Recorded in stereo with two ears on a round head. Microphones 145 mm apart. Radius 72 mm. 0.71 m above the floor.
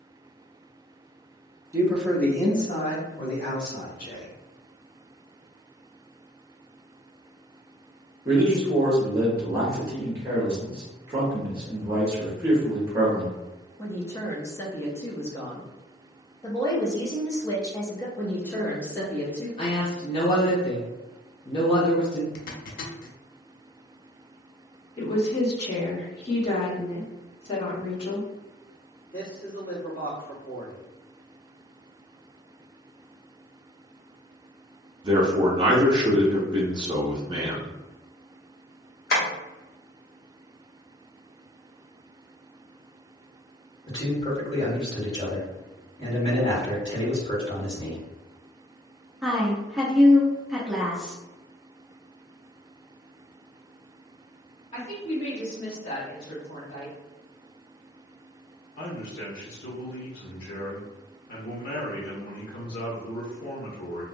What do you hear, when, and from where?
1.7 s a man speaking: 20° right (ahead or behind), 0.7 m; by 4.3 s 70° left (ahead or behind), 1.7 m
8.2 s a man speaking: 20° right (ahead or behind), 1.0 m
13.8 s a woman speaking: 20° left (ahead or behind), 0.6 m
16.4 s a woman speaking: 20° left (ahead or behind), 0.7 m
18.2 s a woman speaking: 10° left (ahead or behind), 1.4 m
19.6 s a man speaking: 35° left (ahead or behind), 0.6 m
22.4 s a zipper: 55° left (ahead or behind), 0.5 m
25.0 s a woman speaking: 35° left (ahead or behind), 1.4 m
29.1 s a man speaking: 35° left (ahead or behind), 1.8 m
35.0 s a man speaking: 30° right (ahead or behind), 0.5 m
39.1 s tapping: 60° left (ahead or behind), 0.9 m
43.9 s a man speaking: 35° left (ahead or behind), 2.0 m
49.2 s a woman speaking: 5° right (ahead or behind), 0.6 m
54.7 s a woman speaking: 40° left (ahead or behind), 1.7 m
58.8 s a man speaking: 60° left (ahead or behind), 0.8 m